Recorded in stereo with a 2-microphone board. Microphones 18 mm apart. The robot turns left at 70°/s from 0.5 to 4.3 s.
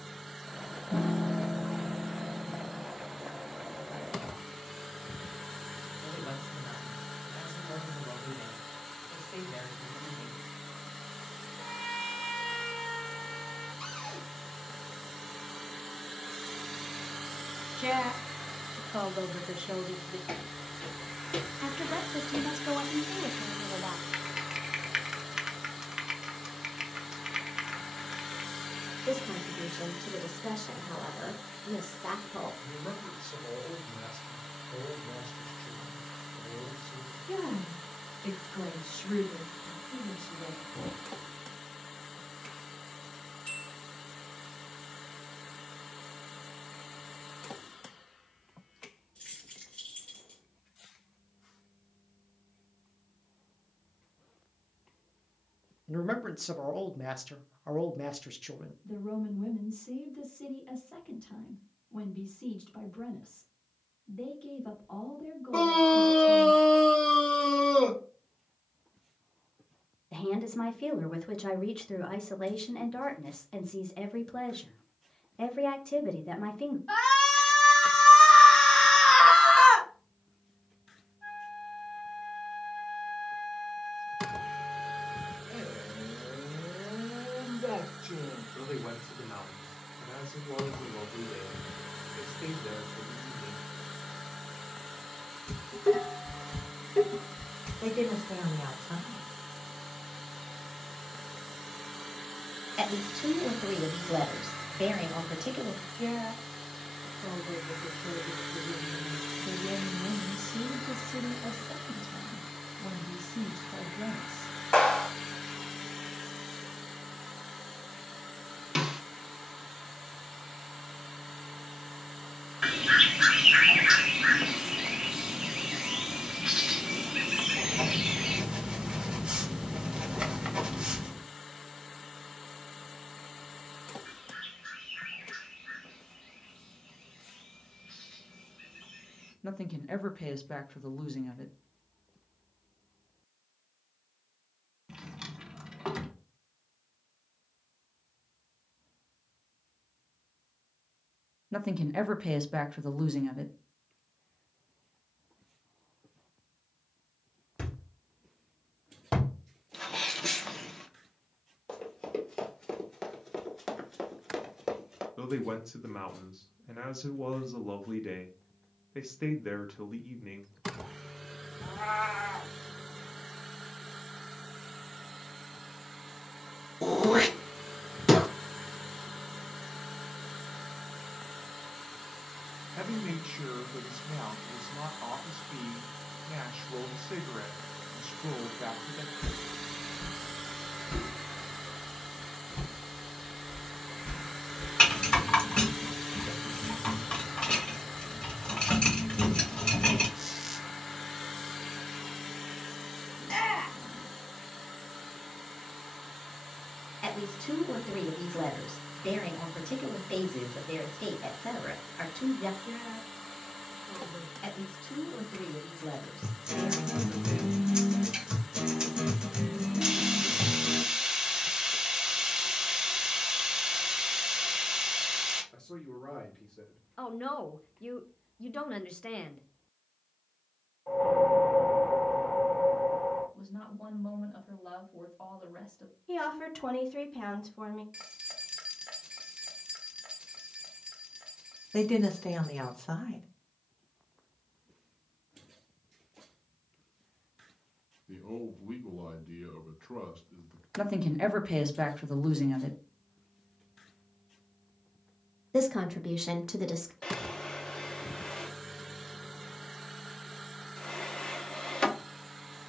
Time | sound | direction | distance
0.9 | a piano | 50° left | 0.9 m
6.0 | a man speaking | 70° left (ahead or behind) | 1.7 m
11.6 | a trumpet | 90° left | 2 m
13.8 | a cupboard door | 50° left (ahead or behind) | 1.0 m
17.8 | a woman speaking | 50° right (ahead or behind) | 0.6 m
20.3 | footsteps | 50° left (ahead or behind) | 1.7 m
21.6 | a woman speaking | 20° right (ahead or behind) | 0.6 m
24.1 | typing on a keyboard | 35° right (ahead or behind) | 0.7 m
29.1 | a woman speaking | 40° left (ahead or behind) | 1.2 m
32.6 | a man speaking | 70° left (ahead or behind) | 1.5 m
37.3 | a woman speaking | 75° left (ahead or behind) | 1.5 m
40.7 | a thud | 70° left (ahead or behind) | 2.5 m
43.5 | a bell | 70° left (ahead or behind) | 2.0 m
49.1 | keys jangling | 80° left | 1.7 m
55.9 | a man speaking | 5° left (ahead or behind) | 0.6 m
58.8 | a woman speaking | 85° left | 1.8 m
65.5 | a scream | 70° left (ahead or behind) | 1.4 m
70.1 | a woman speaking | 50° left (ahead or behind) | 0.8 m
76.9 | a shout | 65° left (ahead or behind) | 2 m
81.2 | a flute | centre (ahead or behind) | 0.9 m
85.5 | a man speaking | 45° right (ahead or behind) | 0.8 m
88.5 | a man speaking | 80° left | 2.5 m
95.5 | dishes clattering | 85° left | 2 m
97.8 | a woman speaking | 40° right (ahead or behind) | 1.0 m
102.8 | a woman speaking | 25° right (ahead or behind) | 1.2 m
105.9 | a woman speaking | 80° left | 2.0 m
109.4 | a woman speaking | 40° left (ahead or behind) | 1.1 m
114.7 | a clap | 70° left (ahead or behind) | 2.5 m
118.8 | a snare drum | 20° right (ahead or behind) | 0.7 m
122.6 | a bird | 25° right (ahead or behind) | 0.7 m
127.5 | writing | 55° right (ahead or behind) | 0.8 m
134.1 | a bird | 50° left (ahead or behind) | 1.4 m
139.4 | a woman speaking | 40° left (ahead or behind) | 0.5 m
144.9 | a drawer | 40° right (ahead or behind) | 0.7 m
151.5 | a woman speaking | 35° right (ahead or behind) | 0.5 m
157.6 | a thud | 70° left (ahead or behind) | 2.5 m
159.7 | a sneeze | 25° left (ahead or behind) | 0.7 m
161.7 | running footsteps | 55° left (ahead or behind) | 1.7 m
165.2 | a man speaking | 25° right (ahead or behind) | 0.6 m
171.6 | a cat meowing | 80° left | 2.5 m
176.8 | throat clearing | centre (ahead or behind) | 0.6 m
182.8 | a man speaking | 45° right (ahead or behind) | 0.6 m
189.2 | a whoosh | 75° left (ahead or behind) | 3 m
194.8 | a rattle | 60° left (ahead or behind) | 1.4 m
200.2 | a squeak | 15° right (ahead or behind) | 0.7 m
203.2 | a shout | 65° left (ahead or behind) | 1.7 m
207.0 | a woman speaking | 60° left (ahead or behind) | 1.9 m
212.6 | a woman speaking | 50° right (ahead or behind) | 0.8 m
214.4 | a woman speaking | 80° left | 1.5 m
216.2 | a guitar | 40° right (ahead or behind) | 0.9 m
219.8 | frying | 35° right (ahead or behind) | 1.1 m
225.5 | a man speaking | 45° left (ahead or behind) | 1.1 m
227.0 | a woman speaking | 75° left (ahead or behind) | 0.5 m
230.9 | a whoosh | 70° left (ahead or behind) | 1.8 m
233.3 | a woman speaking | 70° left (ahead or behind) | 1.3 m
236.1 | a woman speaking | 40° left (ahead or behind) | 0.8 m
237.9 | keys jangling | 75° right (ahead or behind) | 0.7 m
241.7 | a woman speaking | 40° left (ahead or behind) | 0.7 m
248.1 | a man speaking | 35° right (ahead or behind) | 0.7 m
250.8 | a woman speaking | 35° right (ahead or behind) | 0.7 m
255.5 | a woman speaking | 10° right (ahead or behind) | 0.6 m
257.0 | a drawer | 45° left (ahead or behind) | 0.6 m